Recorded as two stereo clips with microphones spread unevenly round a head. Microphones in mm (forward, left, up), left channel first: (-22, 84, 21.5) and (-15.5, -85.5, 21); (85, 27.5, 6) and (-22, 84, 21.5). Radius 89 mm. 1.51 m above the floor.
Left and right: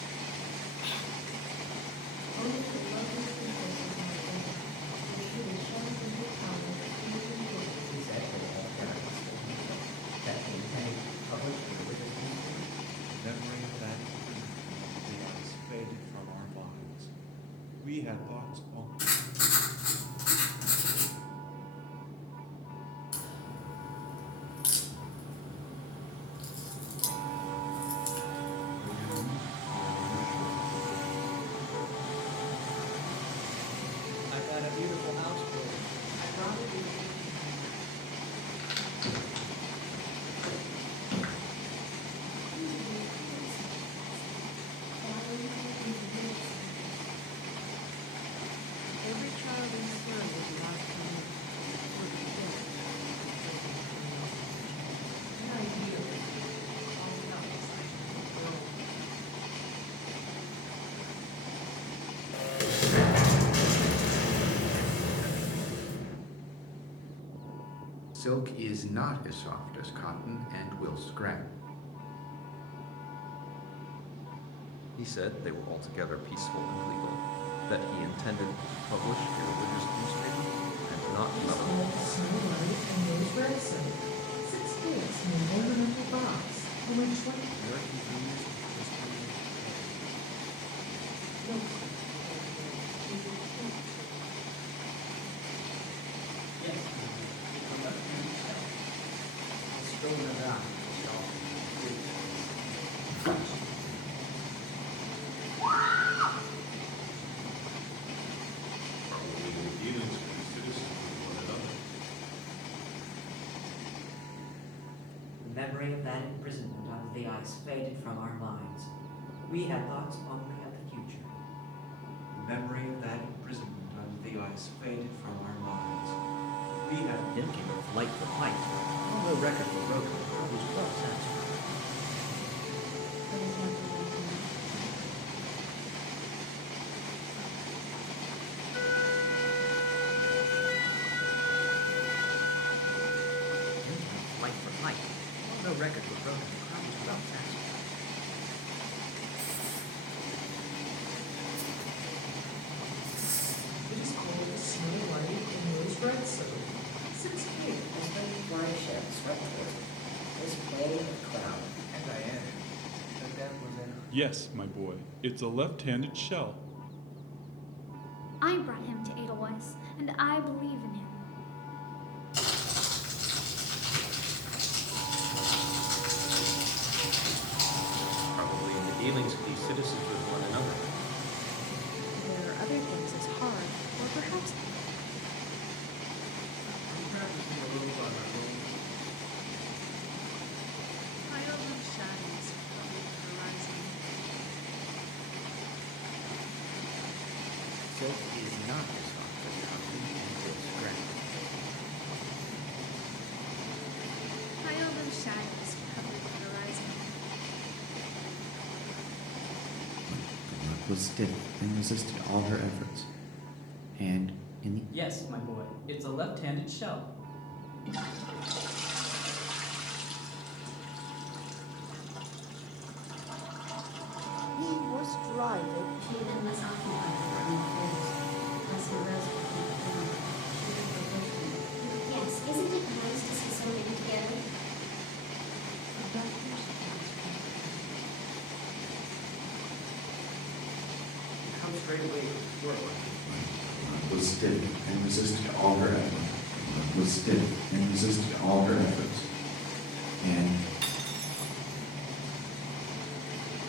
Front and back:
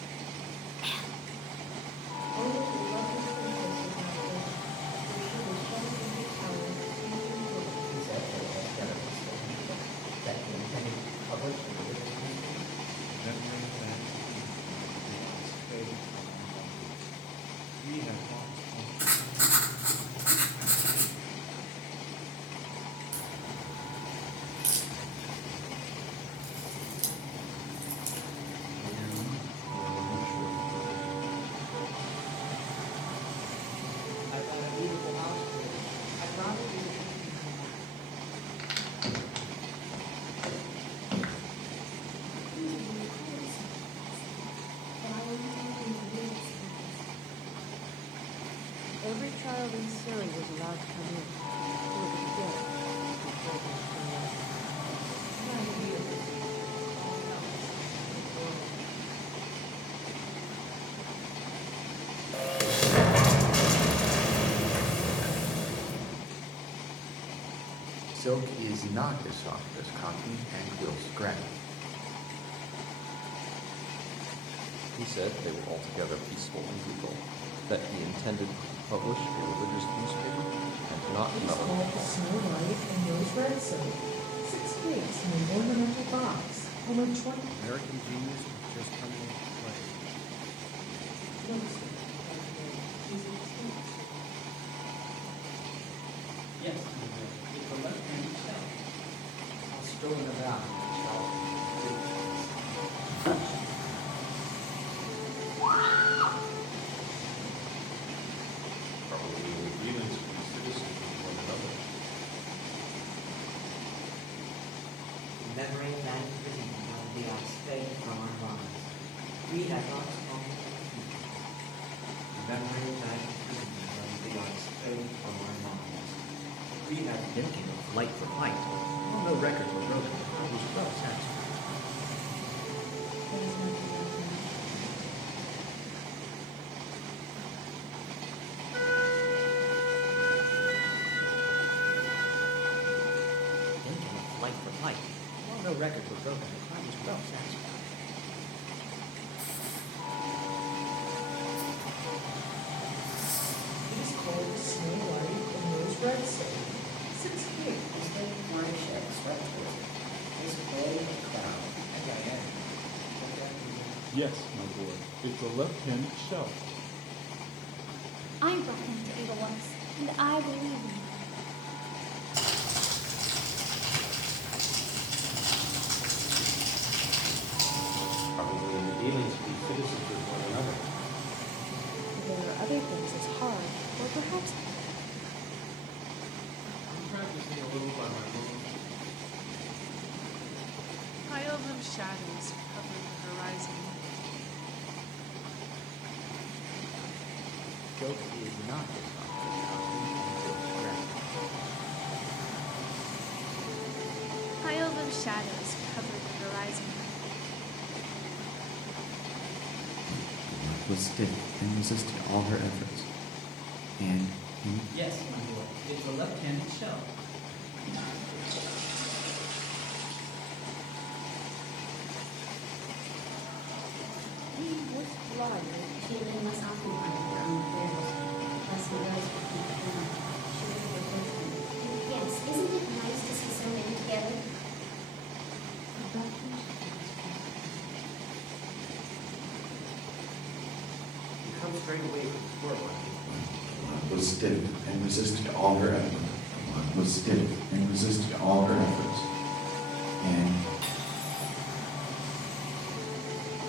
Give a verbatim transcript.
Every child in Syria was allowed to come in for the death. Silk is not as soft as cotton and will scratch. He said they were altogether peaceful and legal, that he intended to publish a religious newspaper and not another. Snow White and Rose Ransom, six weeks in an ornamental box, over twenty. American dreams just coming into play. Yes, from that can you tell? I'll stroll around. Remembering that imprisonment of the eyes faded from our minds, we had lost hope in the future. Remembering that imprisonment of the eyes faded from our minds, we had thinking of Light for Light, although records were broken, it was well satisfied. Light for Light. No records were broken, the crowd was well satisfied. It is called Snow White and Rose Ransom. Six feet. His big flying shed swept towards it. His play of crowd. And Diana. Yes, my boy. It's a left-handed shell. I brought him to Ada once, and I believe in him. Dealings with these citizens with one another. There are other things as hard, or perhaps I'm practicing a little by my own. Piles of shadows covered the horizon. Silk is not as soft as cotton. Piles of shadows covered the horizon. Was stiff and resisted all her efforts. And he... Yes, my boy, it's a left-handed shell. He was right. She did not occupy her own affairs, as he was with Yes, isn't it nice to see so many together? Straight away was stiff and resisted all her efforts. Was stiff and resisted all her efforts. And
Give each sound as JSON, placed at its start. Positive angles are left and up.
{"t": 0.8, "sound": "whispering", "azimuth_deg": 65, "distance_m": 1.3}
{"t": 2.4, "sound": "a woman speaking", "azimuth_deg": 115, "distance_m": 3.0}
{"t": 7.9, "sound": "a man speaking", "azimuth_deg": 95, "distance_m": 5.0}
{"t": 13.1, "sound": "a man speaking", "azimuth_deg": -40, "distance_m": 1.0}
{"t": 19.0, "sound": "writing", "azimuth_deg": 80, "distance_m": 2.5}
{"t": 23.1, "sound": "a crack", "azimuth_deg": 150, "distance_m": 3.5}
{"t": 28.8, "sound": "a man speaking", "azimuth_deg": 95, "distance_m": 5.0}
{"t": 34.3, "sound": "a man speaking", "azimuth_deg": -140, "distance_m": 1.2}
{"t": 36.2, "sound": "a woman speaking", "azimuth_deg": 135, "distance_m": 5.0}
{"t": 38.6, "sound": "a crack", "azimuth_deg": 75, "distance_m": 3.5}
{"t": 42.4, "sound": "a woman speaking", "azimuth_deg": 25, "distance_m": 1.7}
{"t": 49.0, "sound": "a woman speaking", "azimuth_deg": 90, "distance_m": 0.8}
{"t": 55.4, "sound": "a woman speaking", "azimuth_deg": 125, "distance_m": 3.0}
{"t": 62.3, "sound": "an explosion", "azimuth_deg": 65, "distance_m": 2.5}
{"t": 68.2, "sound": "a man speaking", "azimuth_deg": 90, "distance_m": 1.4}
{"t": 75.0, "sound": "a man speaking", "azimuth_deg": 105, "distance_m": 0.7}
{"t": 81.3, "sound": "a woman speaking", "azimuth_deg": 110, "distance_m": 1.3}
{"t": 87.5, "sound": "a man speaking", "azimuth_deg": 50, "distance_m": 0.8}
{"t": 91.4, "sound": "a woman speaking", "azimuth_deg": -5, "distance_m": 2.0}
{"t": 96.6, "sound": "a man speaking", "azimuth_deg": 110, "distance_m": 4.5}
{"t": 99.7, "sound": "a man speaking", "azimuth_deg": 120, "distance_m": 2.5}
{"t": 103.1, "sound": "a thud", "azimuth_deg": 120, "distance_m": 3.5}
{"t": 105.6, "sound": "a scream", "azimuth_deg": 15, "distance_m": 1.3}
{"t": 109.1, "sound": "a man speaking", "azimuth_deg": 100, "distance_m": 3.0}
{"t": 115.4, "sound": "a man speaking", "azimuth_deg": 130, "distance_m": 2.5}
{"t": 122.3, "sound": "a man speaking", "azimuth_deg": 110, "distance_m": 3.5}
{"t": 127.3, "sound": "a man speaking", "azimuth_deg": -35, "distance_m": 0.9}
{"t": 133.3, "sound": "a woman speaking", "azimuth_deg": -15, "distance_m": 0.7}
{"t": 138.7, "sound": "a flute", "azimuth_deg": 80, "distance_m": 4.0}
{"t": 143.8, "sound": "a man speaking", "azimuth_deg": 115, "distance_m": 1.0}
{"t": 149.4, "sound": "a hiss", "azimuth_deg": -140, "distance_m": 1.0}
{"t": 153.9, "sound": "a woman speaking", "azimuth_deg": 135, "distance_m": 4.0}
{"t": 157.9, "sound": "a man speaking", "azimuth_deg": 135, "distance_m": 2.5}
{"t": 161.9, "sound": "a man speaking", "azimuth_deg": 10, "distance_m": 2.0}
{"t": 164.1, "sound": "a man speaking", "azimuth_deg": -140, "distance_m": 0.6}
{"t": 168.4, "sound": "a woman speaking", "azimuth_deg": 120, "distance_m": 0.9}
{"t": 172.3, "sound": "crumpling", "azimuth_deg": 90, "distance_m": 5.0}
{"t": 178.4, "sound": "a man speaking", "azimuth_deg": -105, "distance_m": 1.2}
{"t": 182.2, "sound": "a woman speaking", "azimuth_deg": 105, "distance_m": 0.8}
{"t": 186.9, "sound": "a man speaking", "azimuth_deg": 115, "distance_m": 3.5}
{"t": 191.3, "sound": "a woman speaking", "azimuth_deg": 65, "distance_m": 0.9}
{"t": 197.9, "sound": "a man speaking", "azimuth_deg": -120, "distance_m": 0.7}
{"t": 204.6, "sound": "a woman speaking", "azimuth_deg": 55, "distance_m": 0.9}
{"t": 210.1, "sound": "a man speaking", "azimuth_deg": -40, "distance_m": 0.6}
{"t": 214.9, "sound": "a man speaking", "azimuth_deg": 165, "distance_m": 1.8}
{"t": 217.9, "sound": "a toilet flushing", "azimuth_deg": -175, "distance_m": 1.6}
{"t": 224.6, "sound": "a woman speaking", "azimuth_deg": -155, "distance_m": 0.7}
{"t": 225.9, "sound": "a woman speaking", "azimuth_deg": 110, "distance_m": 3.0}
{"t": 232.0, "sound": "a woman speaking", "azimuth_deg": 140, "distance_m": 3.5}
{"t": 236.0, "sound": "a woman speaking", "azimuth_deg": -140, "distance_m": 1.2}
{"t": 241.4, "sound": "a man speaking", "azimuth_deg": 95, "distance_m": 2.5}
{"t": 243.3, "sound": "a man speaking", "azimuth_deg": 125, "distance_m": 5.5}
{"t": 246.1, "sound": "a man speaking", "azimuth_deg": 130, "distance_m": 3.5}
{"t": 250.8, "sound": "cutlery clinking", "azimuth_deg": -145, "distance_m": 2.5}